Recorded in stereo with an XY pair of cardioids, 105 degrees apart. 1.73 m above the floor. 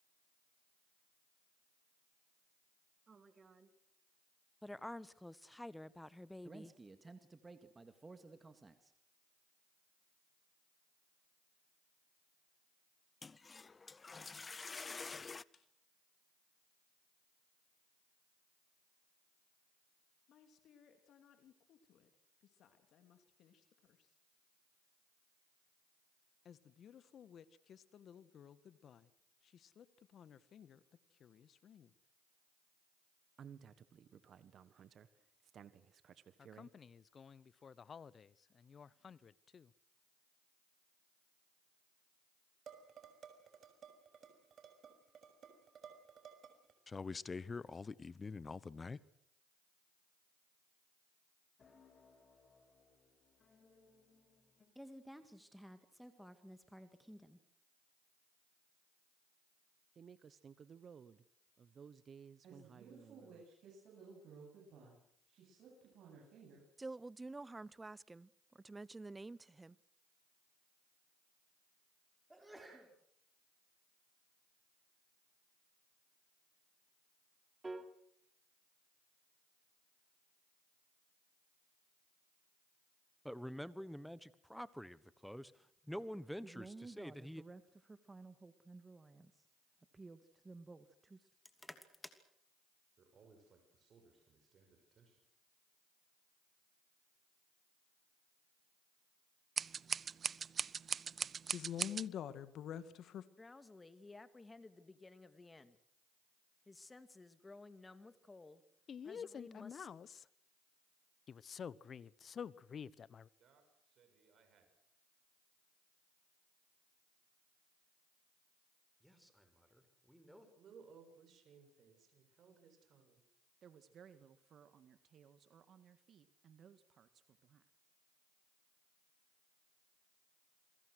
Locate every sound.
3.1 s a woman speaking: 35° right, 3 m
4.6 s a woman speaking: 5° left, 1.1 m
6.5 s a man speaking: 25° right, 1.9 m
13.2 s a toilet flushing: 25° left, 0.6 m
15.5 s a snare drum: 40° left, 4 m
20.3 s a woman speaking: 70° left, 3 m
26.4 s a woman speaking: 55° left, 1.6 m
33.4 s a man speaking: 55° right, 1.4 m
36.4 s a man speaking: 40° left, 0.9 m
42.7 s dishes clattering: 55° right, 5.5 m
46.9 s a man speaking: 25° left, 0.9 m
51.6 s a piano: 40° left, 4.5 m
54.8 s a woman speaking: straight ahead, 2 m
60.0 s a woman speaking: 45° right, 1.0 m
62.4 s a woman speaking: 65° right, 10 m
66.8 s a woman speaking: 20° right, 0.7 m
72.3 s a sneeze: 10° right, 5.5 m
77.6 s a piano: 20° right, 3 m
83.2 s a man speaking: straight ahead, 1.3 m
86.4 s a woman speaking: 20° right, 1.7 m
91.5 s crushing: 10° left, 3 m
93.0 s a man speaking: 50° right, 6 m
99.6 s scissors: 40° right, 0.6 m
101.5 s a woman speaking: 65° left, 2.0 m
103.4 s a woman speaking: 20° left, 2 m
108.9 s a woman speaking: 45° left, 1.0 m
111.3 s a man speaking: 45° left, 0.9 m
113.4 s a man speaking: 60° right, 7 m
119.0 s a man speaking: straight ahead, 6 m
120.6 s a woman speaking: 60° right, 8 m
123.6 s a woman speaking: 55° right, 1.6 m